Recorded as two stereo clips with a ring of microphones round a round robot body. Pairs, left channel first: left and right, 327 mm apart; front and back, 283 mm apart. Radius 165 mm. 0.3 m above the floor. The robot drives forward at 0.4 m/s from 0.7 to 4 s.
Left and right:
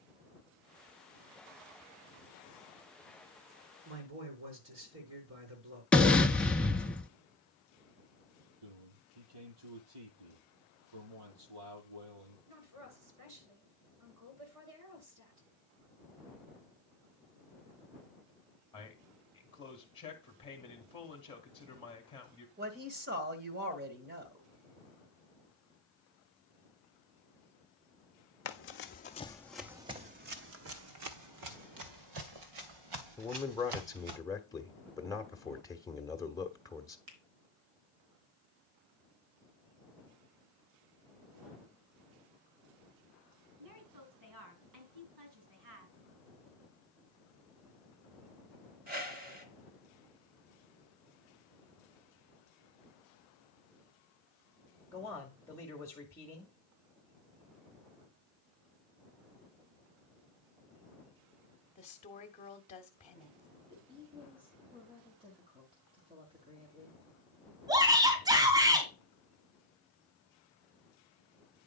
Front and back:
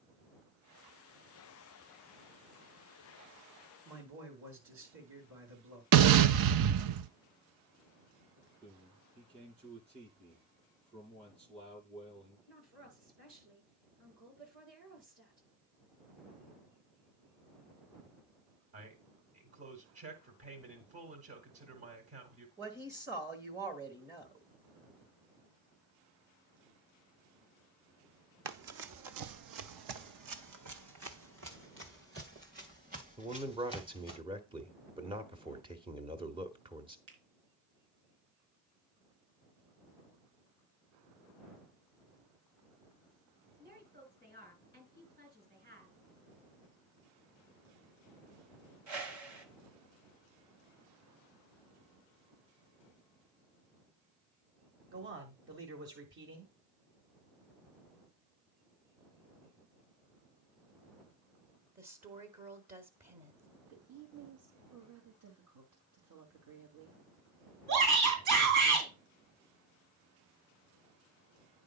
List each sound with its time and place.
3.9 s a man speaking: 145° right, 4.5 m
5.9 s an explosion: 175° left, 0.6 m
8.6 s a man speaking: 105° right, 8 m
12.5 s a woman speaking: 130° right, 6 m
18.7 s a man speaking: 160° left, 2 m
22.6 s a woman speaking: 110° right, 1.6 m
28.4 s running footsteps: 140° left, 1.0 m; by 34.2 s 105° right, 2.5 m
33.2 s a man speaking: 150° left, 1.3 m
37.1 s a finger snap: 125° right, 3.5 m
43.6 s a woman speaking: 115° right, 4.5 m
48.9 s a whoosh: 150° right, 1.9 m
54.9 s a man speaking: 170° left, 2.0 m
61.8 s a woman speaking: 140° left, 1.6 m
63.6 s a woman speaking: 160° right, 2.5 m
67.7 s a shout: 165° right, 3 m